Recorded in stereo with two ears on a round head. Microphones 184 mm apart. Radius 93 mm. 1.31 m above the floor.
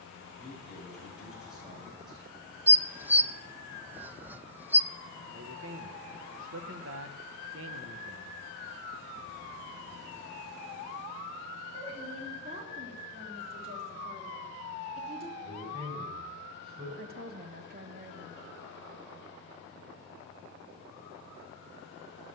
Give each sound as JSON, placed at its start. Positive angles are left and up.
{"t": 0.4, "sound": "a man speaking", "side_deg": 0, "distance_m": 7.0}
{"t": 2.7, "sound": "dishes clattering", "side_deg": -10, "distance_m": 0.5}
{"t": 5.3, "sound": "a man speaking", "side_deg": -65, "distance_m": 1.1}
{"t": 11.7, "sound": "a woman speaking", "side_deg": -30, "distance_m": 3.0}
{"t": 15.4, "sound": "a man speaking", "side_deg": -85, "distance_m": 8.0}
{"t": 17.0, "sound": "a woman speaking", "side_deg": -50, "distance_m": 1.1}